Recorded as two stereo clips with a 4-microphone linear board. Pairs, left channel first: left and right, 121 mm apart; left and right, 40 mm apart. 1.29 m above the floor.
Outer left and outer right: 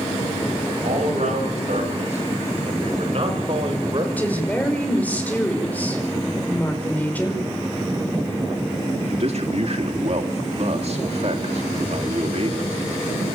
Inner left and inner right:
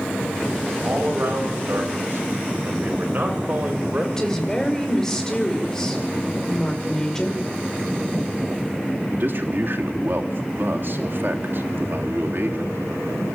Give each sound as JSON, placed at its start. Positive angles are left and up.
{"t": 0.8, "sound": "a man speaking", "side_deg": -75, "distance_m": 8.0}
{"t": 4.2, "sound": "a woman speaking", "side_deg": 15, "distance_m": 5.5}
{"t": 9.1, "sound": "a man speaking", "side_deg": -60, "distance_m": 2.5}